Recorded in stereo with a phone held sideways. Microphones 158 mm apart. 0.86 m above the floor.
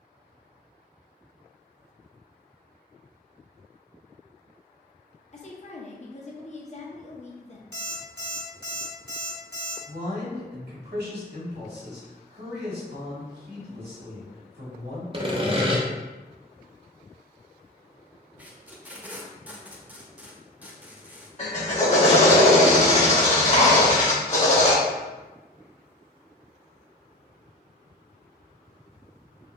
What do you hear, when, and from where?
5.3 s a woman speaking: 45° left (ahead or behind), 0.5 m
7.7 s an alarm clock: 80° left, 1.3 m
9.9 s a man speaking: 80° right, 1.7 m
15.1 s sawing: 30° right (ahead or behind), 0.6 m
18.4 s tape being pulled: 10° right (ahead or behind), 0.5 m
21.4 s a drill: 40° left (ahead or behind), 0.8 m